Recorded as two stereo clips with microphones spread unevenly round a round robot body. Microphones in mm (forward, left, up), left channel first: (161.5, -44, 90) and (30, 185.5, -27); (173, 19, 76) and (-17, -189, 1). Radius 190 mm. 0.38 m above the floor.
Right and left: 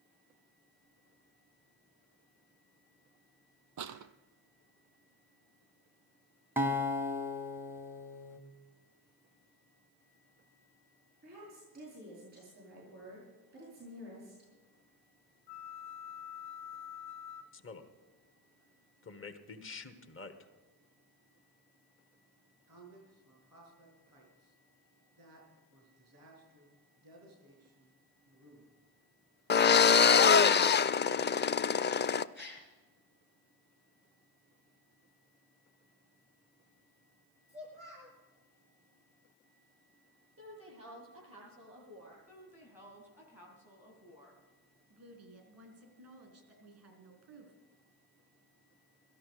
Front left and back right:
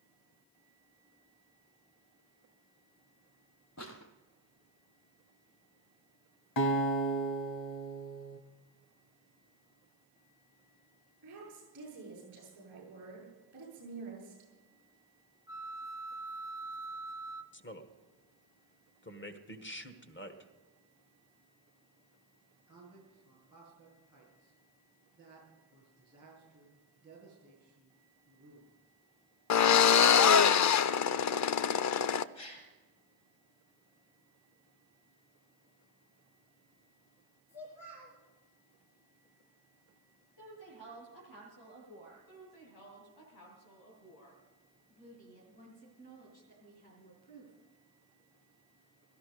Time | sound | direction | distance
3.8 | footsteps | 90° left | 0.9 m
6.6 | a guitar | 45° left | 1.6 m
11.2 | a woman speaking | 175° left | 8 m
15.5 | a flute | 50° right | 0.8 m
17.5 | a man speaking | 5° right | 1.5 m
22.7 | a man speaking | 145° left | 5.5 m
29.5 | a drill | 10° left | 0.5 m
32.4 | a gasp | 25° left | 5.5 m
37.5 | a child speaking | 55° left | 6.5 m
40.4 | a woman speaking | 85° left | 9.5 m
42.3 | a woman speaking | 45° left | 3.5 m
44.9 | a woman speaking | 120° left | 3.5 m